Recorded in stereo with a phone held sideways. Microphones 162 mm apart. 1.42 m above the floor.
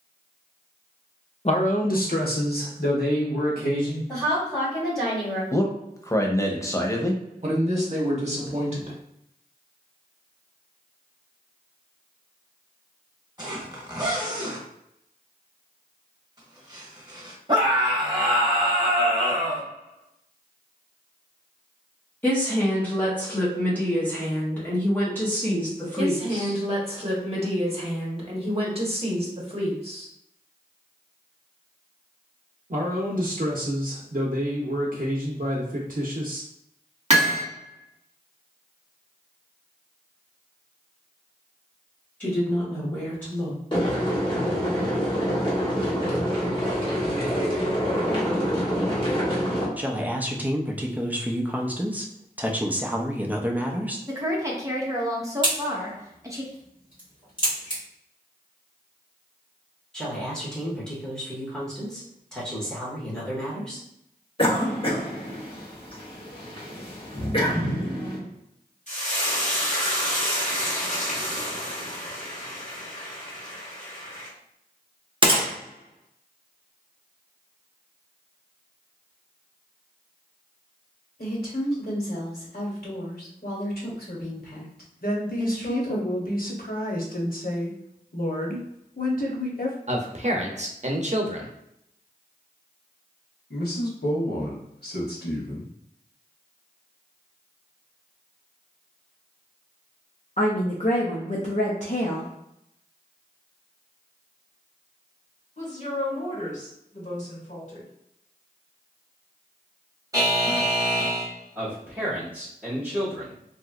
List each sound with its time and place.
1.4 s a man speaking: 40° left (ahead or behind), 0.6 m; by 4.0 s 65° left (ahead or behind), 1.7 m
4.1 s a woman speaking: 10° left (ahead or behind), 1.8 m
5.5 s a man speaking: 20° left (ahead or behind), 0.6 m
7.4 s a man speaking: 40° right (ahead or behind), 1.3 m
13.4 s a zipper: 25° right (ahead or behind), 0.9 m
17.5 s a scream: 30° right (ahead or behind), 1.5 m
22.2 s a woman speaking: 10° left (ahead or behind), 1.2 m
26.0 s a woman speaking: 40° right (ahead or behind), 1.1 m
32.7 s a man speaking: 60° right (ahead or behind), 0.6 m
37.1 s hammering: 40° right (ahead or behind), 1.4 m
42.2 s a woman speaking: 10° left (ahead or behind), 1.7 m
43.7 s boiling: 30° left (ahead or behind), 1.1 m
49.8 s a woman speaking: 10° right (ahead or behind), 0.5 m
54.1 s a woman speaking: 20° right (ahead or behind), 0.8 m
55.4 s a crack: 30° left (ahead or behind), 1.8 m
59.9 s a woman speaking: 5° left (ahead or behind), 1.5 m
64.4 s a cough: 35° left (ahead or behind), 1.0 m
68.9 s frying: 50° left (ahead or behind), 1.8 m
75.2 s a gunshot: 30° right (ahead or behind), 0.9 m
81.2 s a woman speaking: 70° left (ahead or behind), 1.6 m
85.0 s a woman speaking: 60° left (ahead or behind), 0.8 m
89.9 s a man speaking: 45° right (ahead or behind), 0.7 m
93.5 s a man speaking: 80° left, 1.1 m
100.4 s a woman speaking: 50° left (ahead or behind), 0.5 m
105.6 s a woman speaking: 50° left (ahead or behind), 1.9 m
110.1 s a buzzer: 20° right (ahead or behind), 1.2 m
111.5 s a man speaking: 10° right (ahead or behind), 1.5 m